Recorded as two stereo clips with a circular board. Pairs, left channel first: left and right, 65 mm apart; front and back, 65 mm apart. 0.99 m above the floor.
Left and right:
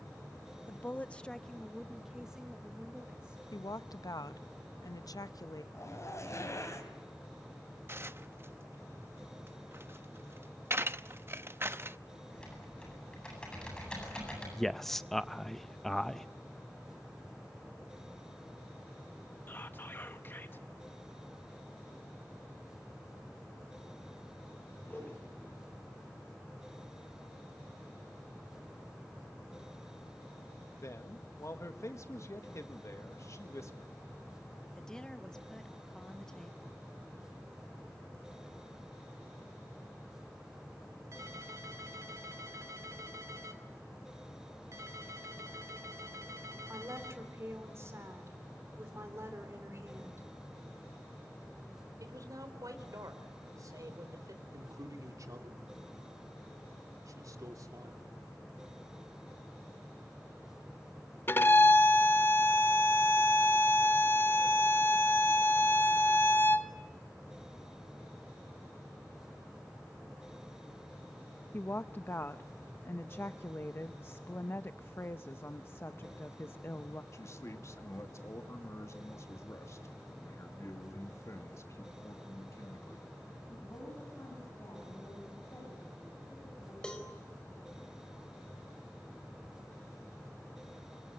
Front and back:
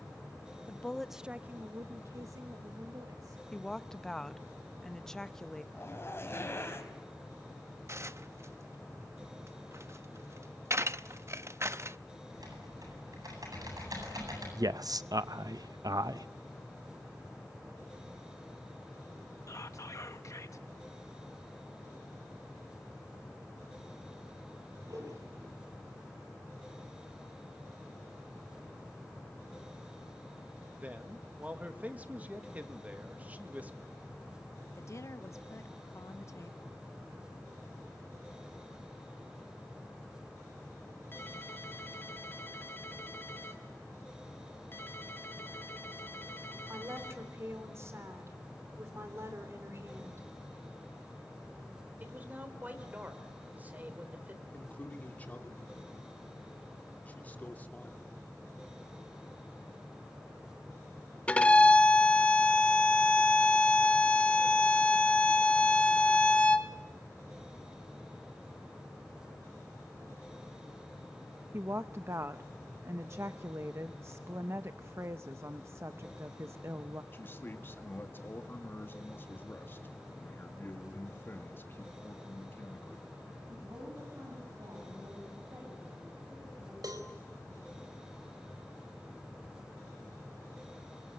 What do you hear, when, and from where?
0.7 s a woman speaking: 50° left, 0.6 m; by 3.4 s 165° right, 1.8 m
3.5 s a woman speaking: 80° left, 0.7 m
5.7 s a zipper: 50° left, 3.5 m
7.9 s dishes clattering: 140° right, 0.5 m
12.3 s typing on a keyboard: 165° left, 8.5 m
14.6 s a man speaking: 175° left, 0.5 m
19.5 s whispering: 35° left, 0.9 m
24.8 s a whoosh: 150° left, 9 m
30.8 s a man speaking: 120° left, 1.6 m
34.8 s a woman speaking: 15° left, 1.0 m
41.1 s a ringtone: 50° right, 2.5 m
46.7 s a woman speaking: 135° right, 3.5 m
52.0 s a man speaking: 115° right, 3.5 m
54.5 s a man speaking: 65° right, 2.5 m
61.3 s a violin: 60° left, 0.8 m
71.5 s a woman speaking: 140° left, 0.7 m
77.1 s a man speaking: 55° left, 2 m
83.5 s a woman speaking: 140° left, 8 m
86.8 s a cowbell: 165° left, 4 m